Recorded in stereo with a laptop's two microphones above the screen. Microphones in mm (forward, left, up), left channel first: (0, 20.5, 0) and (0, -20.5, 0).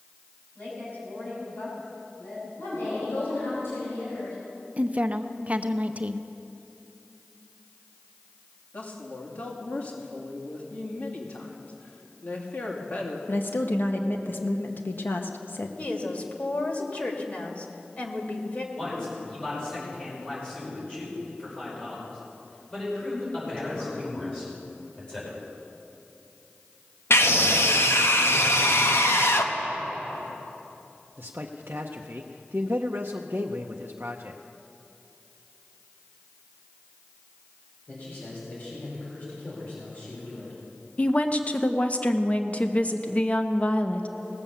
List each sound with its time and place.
0.6 s a woman speaking: 55° left (ahead or behind), 6 m
2.6 s a woman speaking: 85° left, 5 m
4.8 s a woman speaking: 35° right (ahead or behind), 0.7 m
8.7 s a man speaking: 60° left (ahead or behind), 2.5 m
13.3 s a woman speaking: 60° left (ahead or behind), 1.3 m
15.8 s a woman speaking: 40° left (ahead or behind), 1.9 m
18.8 s a man speaking: 25° left (ahead or behind), 5 m
23.5 s a woman speaking: 20° left (ahead or behind), 5.5 m
27.1 s a scream: 80° left, 1.0 m
31.2 s a man speaking: 60° right (ahead or behind), 0.6 m
37.9 s a man speaking: 50° left (ahead or behind), 4 m
41.0 s a woman speaking: 35° left (ahead or behind), 1.0 m